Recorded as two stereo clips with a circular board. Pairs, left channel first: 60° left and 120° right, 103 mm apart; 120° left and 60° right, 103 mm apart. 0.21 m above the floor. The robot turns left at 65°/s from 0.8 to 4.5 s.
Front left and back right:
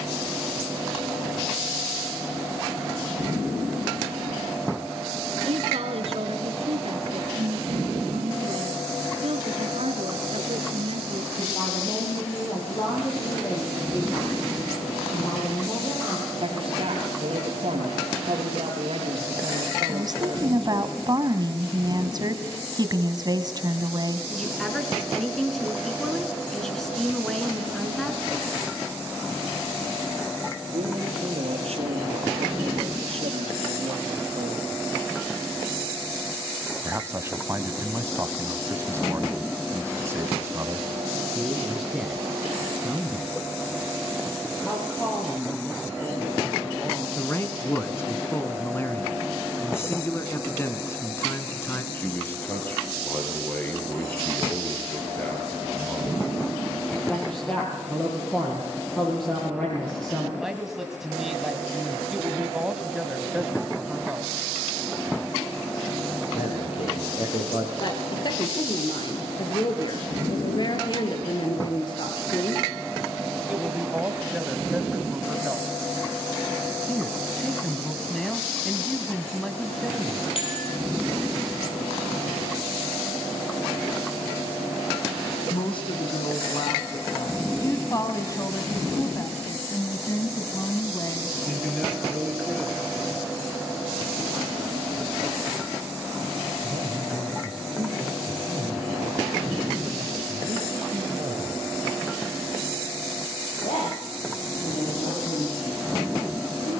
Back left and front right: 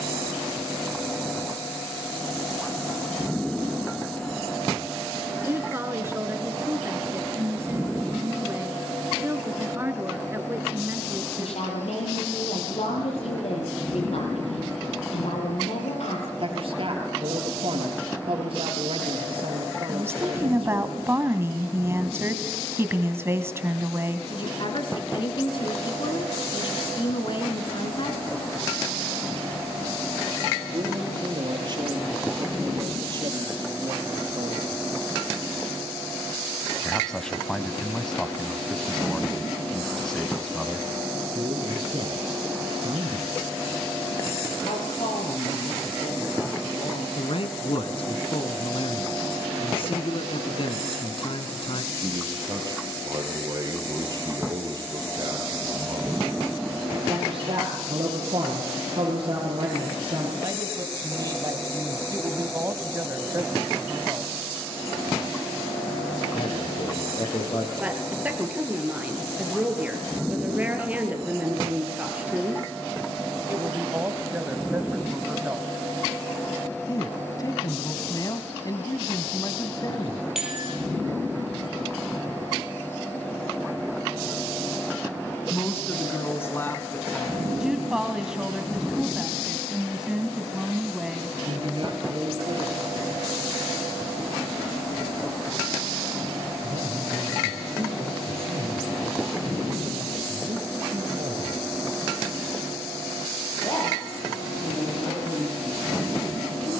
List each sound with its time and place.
5.5 s a woman speaking: 125° right, 2.5 m
11.4 s a woman speaking: 105° left, 8 m
16.4 s a man speaking: 90° right, 4.5 m
19.9 s a woman speaking: 115° right, 1.4 m
24.3 s a woman speaking: 145° left, 2.5 m
30.6 s a man speaking: 105° right, 5 m
36.8 s a man speaking: 160° right, 1.2 m
41.4 s a man speaking: 40° right, 1.8 m
44.6 s a woman speaking: 130° left, 6 m
47.2 s a man speaking: 125° left, 1.7 m
51.9 s a man speaking: 10° right, 4 m
57.1 s a man speaking: 10° right, 6 m
60.4 s a woman speaking: 35° right, 1.5 m
62.1 s a woman speaking: 45° right, 1.1 m
66.3 s a man speaking: 85° left, 5.5 m
67.8 s a woman speaking: 15° left, 3.5 m
73.5 s a woman speaking: 80° right, 0.9 m
76.9 s a man speaking: 145° left, 1.2 m
80.3 s a bell: 25° left, 6 m
85.5 s a woman speaking: 60° left, 2 m
87.6 s a woman speaking: 20° left, 1.2 m
91.5 s a man speaking: 30° right, 4.5 m
96.6 s a man speaking: 80° right, 5 m
103.6 s a woman speaking: 65° left, 9 m